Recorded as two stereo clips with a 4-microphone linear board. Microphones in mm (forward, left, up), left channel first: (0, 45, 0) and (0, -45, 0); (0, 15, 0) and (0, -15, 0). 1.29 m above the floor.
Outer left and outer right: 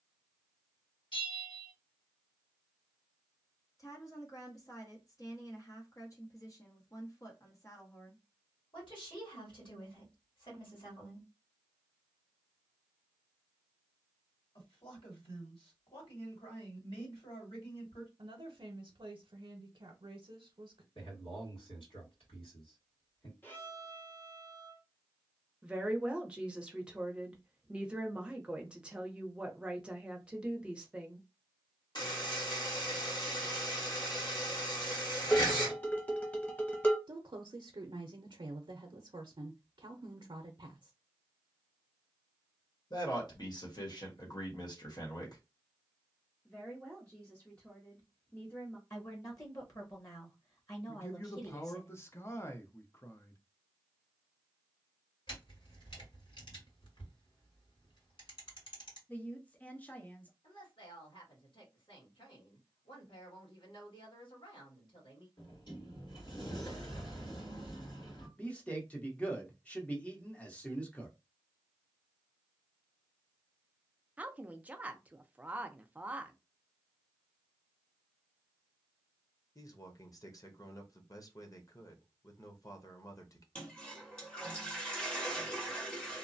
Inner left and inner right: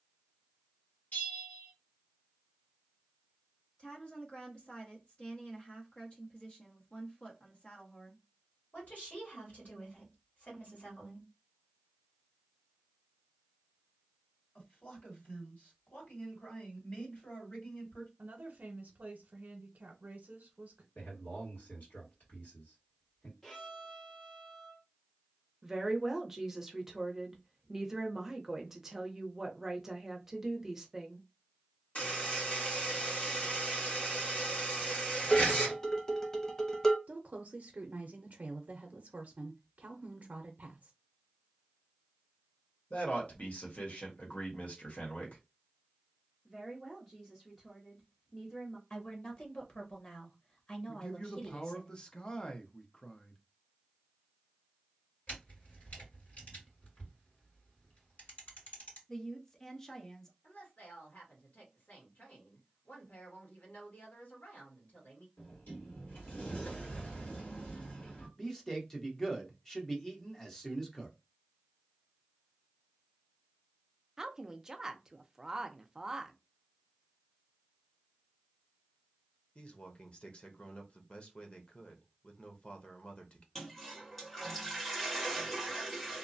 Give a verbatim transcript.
Tad was on the ground beside it, standing in a half-crouching position with one foot on the saddle horn. "What does she have to do with it?" said Missus Evelyn. "A flock of them, squawking and crying, made for our rigging and perch." Another famous place for handicap races was... They had long since dropped to pieces. And... "Very well," Jesus retorted. "Neither am I going to tell you what right I have to do these things." Still closely scrutinizing the trail of the Headless Horseman, Calhoun trotted past. "That ought to be sufficient," agreed Mister Fenwick. "Very well," Jesus retorted. "Neither am I." "I wear nothing but purple now. I know I look hideous." "We give you the power of the sky," we cried. The Utes and Cheyennes. "Unless they all happen to take the same train, one pair won't even know the other is around until they meet." Beefsteak, to be good, should be eaten as soon as cooked. "How can we jog to a frog in a fog?" These walking sticks had grown up the best way they could, with no father or mother to...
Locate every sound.
1.1 s a bell: 70° left (ahead or behind), 1.7 m
3.8 s a woman speaking: 40° left (ahead or behind), 0.8 m
8.7 s a woman speaking: 70° left (ahead or behind), 1.9 m
14.6 s a man speaking: 85° left, 2 m
18.2 s a woman speaking: 60° right (ahead or behind), 0.7 m
20.9 s a man speaking: 75° left (ahead or behind), 2 m
23.4 s a violin: 25° left (ahead or behind), 1.1 m
25.6 s a woman speaking: 10° right (ahead or behind), 0.7 m
31.9 s a buzzer: 55° left (ahead or behind), 1.4 m
35.3 s dishes clattering: 20° left (ahead or behind), 0.7 m
37.1 s a woman speaking: 65° right (ahead or behind), 0.5 m
42.9 s a man speaking: 50° left (ahead or behind), 1.2 m
46.5 s a woman speaking: 15° left (ahead or behind), 0.8 m
48.9 s a woman speaking: 40° left (ahead or behind), 0.8 m
50.9 s a man speaking: 30° left (ahead or behind), 0.6 m
55.3 s a camera shutter: 70° left (ahead or behind), 2 m
59.1 s a woman speaking: 20° left (ahead or behind), 0.7 m
60.4 s a woman speaking: 75° left (ahead or behind), 1.6 m
65.4 s a sliding door: 60° left (ahead or behind), 1.6 m
68.4 s a man speaking: 15° left (ahead or behind), 0.9 m
74.2 s a woman speaking: 15° right (ahead or behind), 0.5 m
79.5 s a man speaking: 40° left (ahead or behind), 0.7 m
83.5 s a toilet flushing: 10° left (ahead or behind), 0.9 m